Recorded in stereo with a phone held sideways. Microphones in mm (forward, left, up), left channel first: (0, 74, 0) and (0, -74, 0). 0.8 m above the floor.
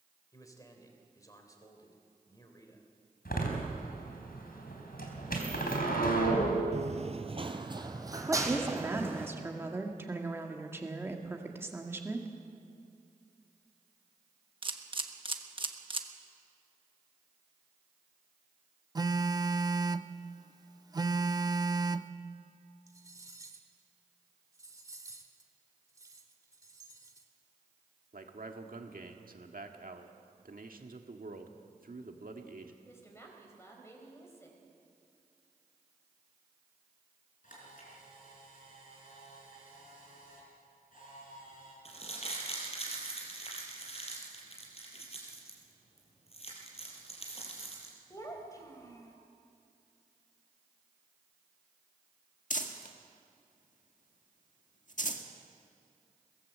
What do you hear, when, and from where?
0.3 s a man speaking: 25° left (ahead or behind), 3 m
3.2 s a door slam: 85° left, 3.5 m
6.7 s running footsteps: 50° right (ahead or behind), 1.1 m; by 9.3 s 15° right (ahead or behind), 3 m
8.3 s a woman speaking: 15° right (ahead or behind), 2.0 m
14.6 s a camera shutter: 35° right (ahead or behind), 1.2 m
18.9 s a phone buzzing: 25° right (ahead or behind), 0.6 m
22.9 s cutlery clinking: 25° right (ahead or behind), 1.6 m
28.1 s a man speaking: 70° right (ahead or behind), 1.6 m
32.8 s a woman speaking: 20° left (ahead or behind), 4.5 m
37.4 s a camera shutter: 65° left (ahead or behind), 5.5 m
41.9 s crumpling: 40° left (ahead or behind), 4 m
48.1 s a child speaking: 20° left (ahead or behind), 2 m
52.5 s crumpling: 60° left (ahead or behind), 1.6 m